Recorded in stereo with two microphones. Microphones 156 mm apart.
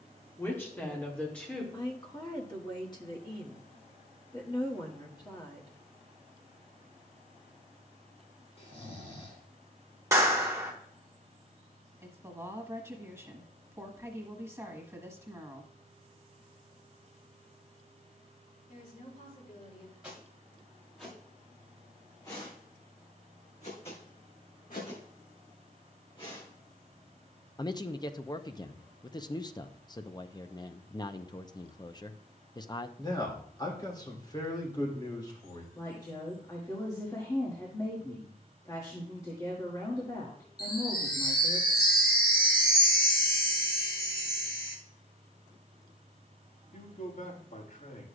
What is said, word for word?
Which then of the two? I inquired the way to the inn, but no one replied. It's the law of retribution. Poor Peggy will be sorry for this tomorrow. There is no possibility of... I'm itching to get to work again with this new stuff, said the white-haired man, nodding towards the enclosure. His eye... Now, I've got some fairly good news for you. Like Joe, I feel as if a hand had made me, fashioned me together round about, and molded my fair... You would go back by train.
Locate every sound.
0.4 s a woman speaking: 15° left (ahead or behind), 1.9 m; by 1.6 s 5° left (ahead or behind), 2.5 m
1.7 s a woman speaking: 25° left (ahead or behind), 1.5 m
8.6 s snoring: 40° left (ahead or behind), 1.7 m
10.1 s a clap: 20° right (ahead or behind), 1.9 m
12.0 s a woman speaking: 15° right (ahead or behind), 1.2 m
18.7 s a woman speaking: 80° left, 4.5 m
20.0 s footsteps: 10° right (ahead or behind), 3.5 m; by 24.9 s 60° left (ahead or behind), 3 m
23.9 s footsteps: 40° left (ahead or behind), 3 m; by 26.4 s 30° left (ahead or behind), 4.5 m
27.6 s a man speaking: 25° left (ahead or behind), 0.5 m
33.0 s a man speaking: 25° left (ahead or behind), 2.5 m
35.8 s a woman speaking: 25° left (ahead or behind), 1.8 m
40.6 s a chime: 80° left, 1.3 m
46.7 s a man speaking: 70° left (ahead or behind), 4.5 m